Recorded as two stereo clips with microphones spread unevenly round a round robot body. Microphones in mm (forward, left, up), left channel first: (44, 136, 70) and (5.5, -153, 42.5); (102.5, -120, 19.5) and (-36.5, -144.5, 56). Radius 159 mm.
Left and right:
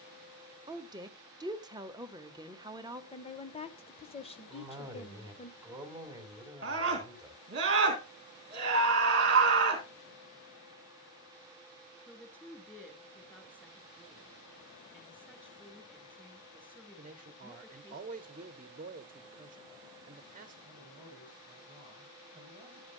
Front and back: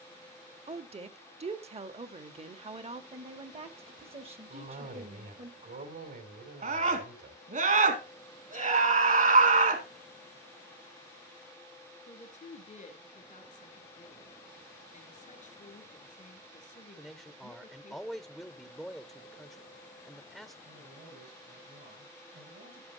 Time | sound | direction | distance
0.7 | a woman speaking | 150° right | 1.1 m
3.1 | a woman speaking | 150° left | 1.0 m
4.5 | a cough | 175° right | 3 m
6.6 | a scream | 145° right | 2.0 m
12.1 | a woman speaking | 5° right | 3.5 m
17.0 | a man speaking | 60° right | 1.1 m
20.6 | a man speaking | straight behind | 8.5 m